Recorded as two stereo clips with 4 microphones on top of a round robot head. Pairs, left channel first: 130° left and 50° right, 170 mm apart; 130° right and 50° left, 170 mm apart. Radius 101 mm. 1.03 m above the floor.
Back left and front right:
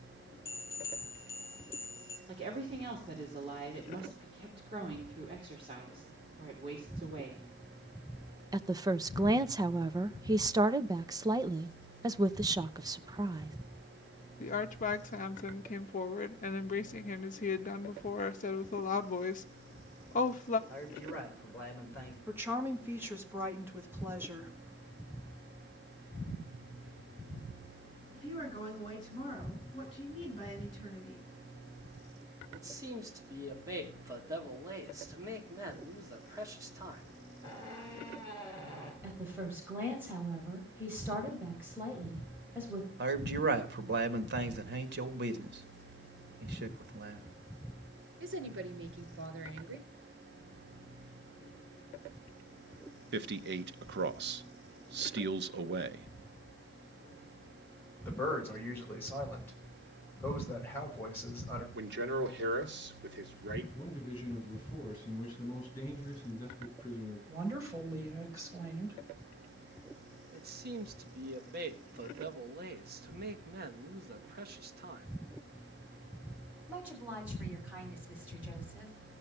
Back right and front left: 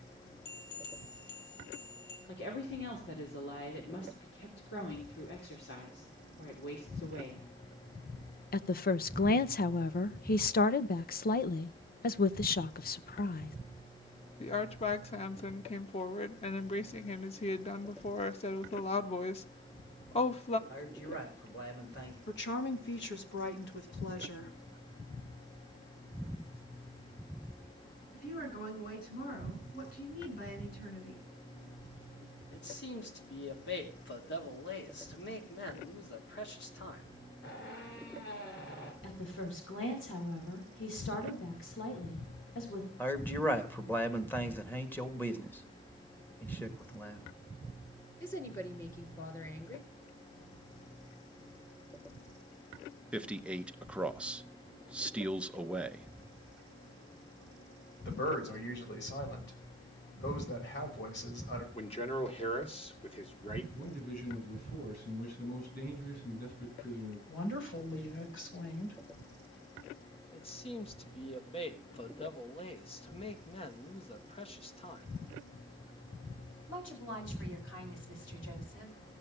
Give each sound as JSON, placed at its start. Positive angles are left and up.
{"t": 0.5, "sound": "a bell", "azimuth_deg": -155, "distance_m": 3.0}
{"t": 2.3, "sound": "a woman speaking", "azimuth_deg": -110, "distance_m": 3.5}
{"t": 8.5, "sound": "a woman speaking", "azimuth_deg": -115, "distance_m": 0.8}
{"t": 14.4, "sound": "a woman speaking", "azimuth_deg": 175, "distance_m": 1.0}
{"t": 20.7, "sound": "a man speaking", "azimuth_deg": -155, "distance_m": 5.5}
{"t": 22.3, "sound": "a woman speaking", "azimuth_deg": -130, "distance_m": 2.5}
{"t": 28.1, "sound": "a woman speaking", "azimuth_deg": -165, "distance_m": 9.5}
{"t": 32.5, "sound": "a man speaking", "azimuth_deg": -120, "distance_m": 3.0}
{"t": 37.4, "sound": "a squeak", "azimuth_deg": -160, "distance_m": 3.5}
{"t": 39.0, "sound": "a woman speaking", "azimuth_deg": -130, "distance_m": 5.0}
{"t": 43.0, "sound": "a man speaking", "azimuth_deg": -50, "distance_m": 1.9}
{"t": 48.2, "sound": "a woman speaking", "azimuth_deg": -55, "distance_m": 3.5}
{"t": 53.1, "sound": "a man speaking", "azimuth_deg": -30, "distance_m": 0.8}
{"t": 58.0, "sound": "a man speaking", "azimuth_deg": -150, "distance_m": 5.5}
{"t": 61.7, "sound": "a man speaking", "azimuth_deg": -70, "distance_m": 2.5}
{"t": 63.7, "sound": "a man speaking", "azimuth_deg": -165, "distance_m": 7.5}
{"t": 67.3, "sound": "a woman speaking", "azimuth_deg": -125, "distance_m": 5.5}
{"t": 70.3, "sound": "a man speaking", "azimuth_deg": -75, "distance_m": 1.5}
{"t": 76.7, "sound": "a woman speaking", "azimuth_deg": -135, "distance_m": 7.0}